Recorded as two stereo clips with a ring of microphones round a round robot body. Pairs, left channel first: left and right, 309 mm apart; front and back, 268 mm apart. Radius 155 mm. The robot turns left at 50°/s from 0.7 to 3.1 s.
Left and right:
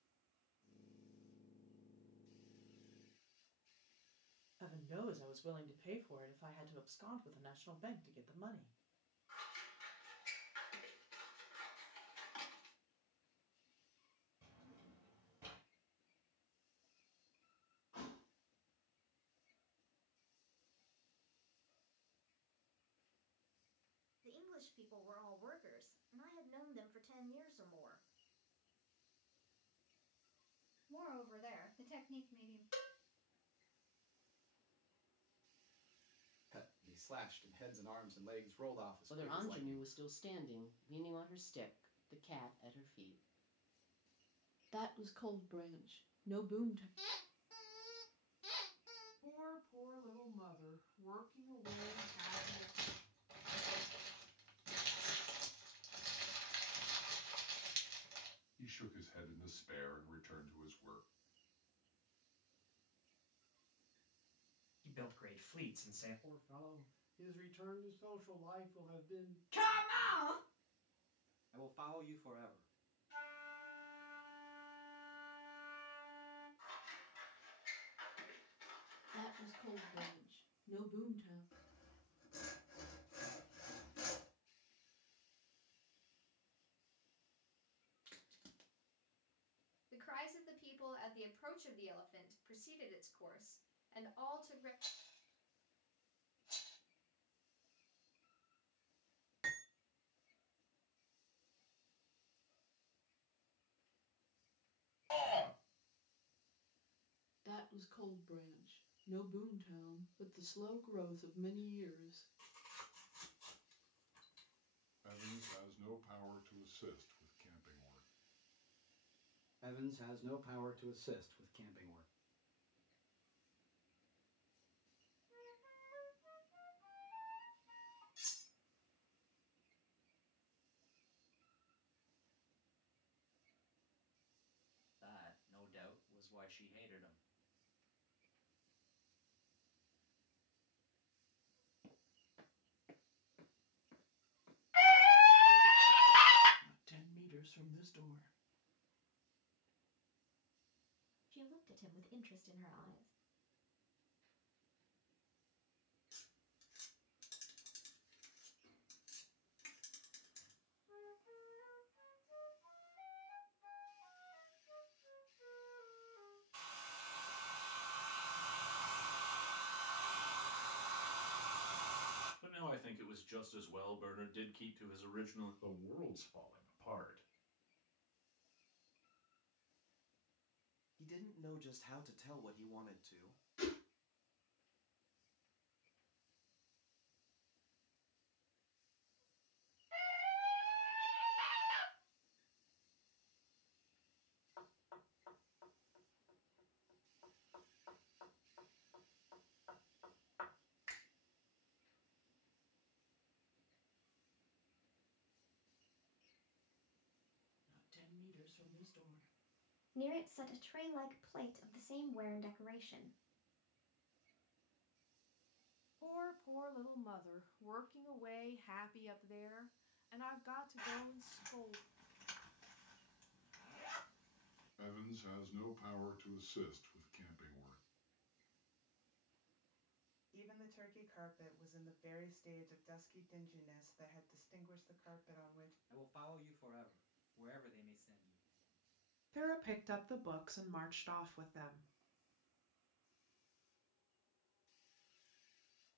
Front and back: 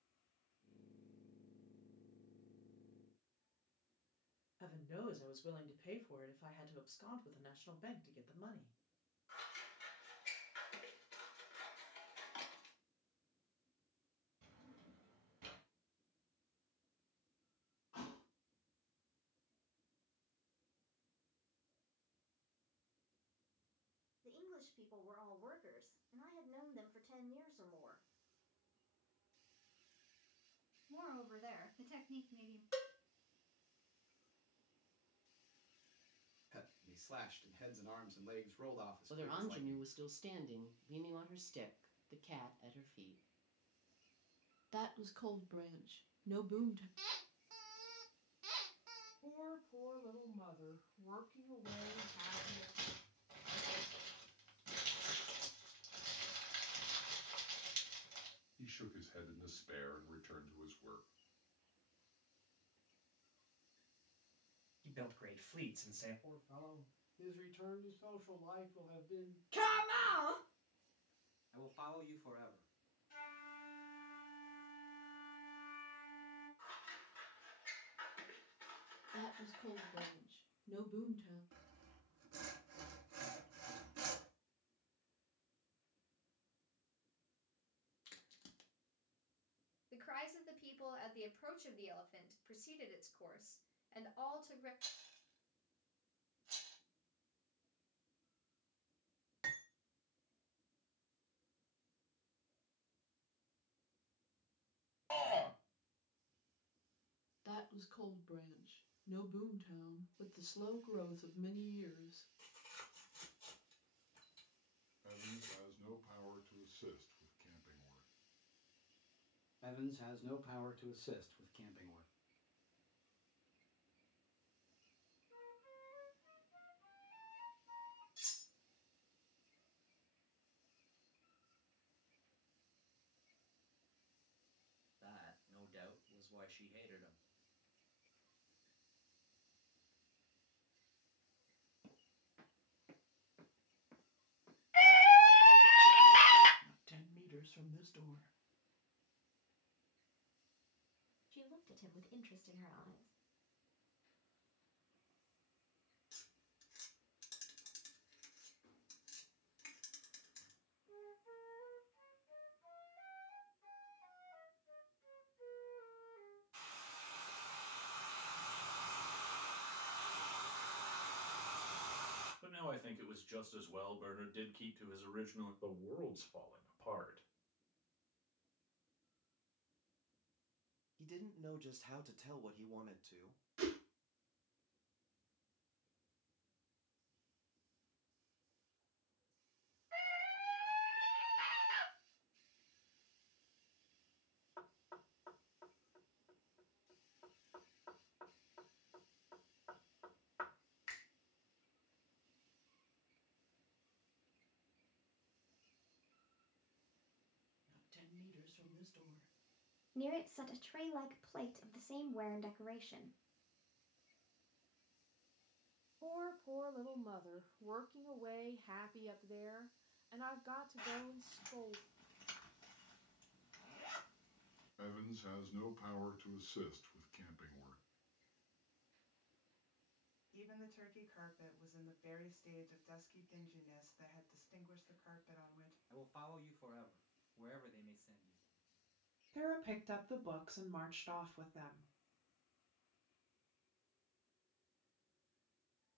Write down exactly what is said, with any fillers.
Heaven knows I was willing to pay for it if I had to abscond with the National Bank to get the money. The English people were all workers, and I had known them for ten years or more. Moreover there, the technique may be... He slashed, and heads and arms and legs rolled off as quick as lightning. Mother Ingenue was still standing, leaning on her stick, the cat at her feet. That was Cold Branch. No boom to... Poor, poor little mother, working away, having it. He shook his head in despair and returned to his work. He built great fleets and sailed. Poor fellow. His return to social life will have been... Come on! I will follow you forever. That was Cold Branch. No boomtown. The cries of the people at the approach of the elephant preceded its course, and all took... Re That was Cold Branch. No boomtown, but the slow growth of many years. Evans has no power to assist with camping work. Evans has no power to assist with camping work. That, no doubt, was why she hated him. Ten meters from this door. She looked at him with interest in her eyes. But now I think it was just as well Bernard did keep to his original... The world's falling apart. He didn't know just how to tell what he wanted to. Ten meters from this door. Near it sat a tray-like plate of the same ware and decoration. Poor, poor little mother, working away, happy up there, and I've got to go and scold. Evans has no power to assist with camping work. Even the turkey carpet was in the very stage of dusky dinginess that had distinguished the carpet on which... I will follow you forever, wherever they may send you. Vera picked up the books and marched off with them.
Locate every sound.
4.6 s a woman speaking: 35° right, 0.7 m
9.3 s scissors: 50° left, 1.0 m
14.4 s a drawer: 170° right, 0.9 m
17.9 s a thud: 40° left, 0.8 m
24.2 s a woman speaking: 100° right, 0.6 m
30.9 s a woman speaking: 155° left, 1.1 m
32.7 s a cowbell: 80° left, 1.6 m
36.5 s a man speaking: 160° right, 1.0 m
39.1 s a woman speaking: 150° left, 0.6 m
44.7 s a woman speaking: straight behind, 0.5 m
47.0 s a squeak: 165° left, 0.7 m
49.2 s a woman speaking: 65° left, 1.7 m
51.6 s crumpling: 125° right, 1.1 m
58.6 s a man speaking: 115° left, 1.3 m
64.8 s a man speaking: 130° left, 1.3 m
66.2 s a man speaking: 5° right, 1.1 m
69.5 s a shout: 110° left, 1.2 m
71.5 s a man speaking: 25° right, 0.9 m
73.1 s a flute: 50° left, 1.1 m
76.6 s scissors: 85° left, 1.1 m
79.1 s a woman speaking: 60° left, 1.2 m
81.5 s sawing: 140° left, 0.5 m
88.0 s a crack: 5° right, 0.6 m
89.9 s a woman speaking: 50° left, 1.1 m
94.8 s a rattle: 165° left, 0.6 m
99.4 s cutlery clinking: 145° right, 0.5 m
105.1 s a shout: 85° left, 1.4 m
107.5 s a woman speaking: 30° left, 0.9 m
112.4 s tearing paper: 70° left, 1.4 m
115.0 s a man speaking: 125° right, 0.8 m
119.6 s a man speaking: 35° right, 0.7 m
125.3 s a flute: 5° right, 0.9 m
128.2 s cutlery clinking: 75° left, 1.2 m
135.0 s a man speaking: 135° left, 1.0 m
141.8 s footsteps: 140° right, 1.2 m; by 144.6 s 80° left, 1.4 m
144.7 s a scream: 60° left, 0.6 m
146.6 s a woman speaking: 80° left, 0.7 m
151.3 s a woman speaking: 10° right, 1.3 m
156.1 s tapping: 40° left, 1.0 m
160.9 s a flute: 75° left, 1.0 m
166.5 s a hair dryer: 140° right, 0.8 m
172.4 s a man speaking: 100° left, 1.3 m
175.6 s a man speaking: 80° left, 1.5 m
181.0 s a man speaking: 130° left, 0.6 m
183.6 s a whoosh: 140° left, 0.7 m
189.9 s a scream: 145° right, 0.8 m
194.6 s knocking: 80° left, 1.1 m
200.9 s a finger snap: 10° right, 0.9 m
207.7 s a woman speaking: 130° left, 1.4 m
209.9 s a woman speaking: 85° left, 0.7 m
216.0 s a woman speaking: 105° left, 0.5 m
220.8 s a zipper: 70° left, 1.8 m
224.8 s a man speaking: 40° left, 0.9 m
230.3 s a woman speaking: 10° left, 1.0 m
235.9 s a man speaking: 75° left, 0.9 m
239.3 s a woman speaking: 120° right, 0.6 m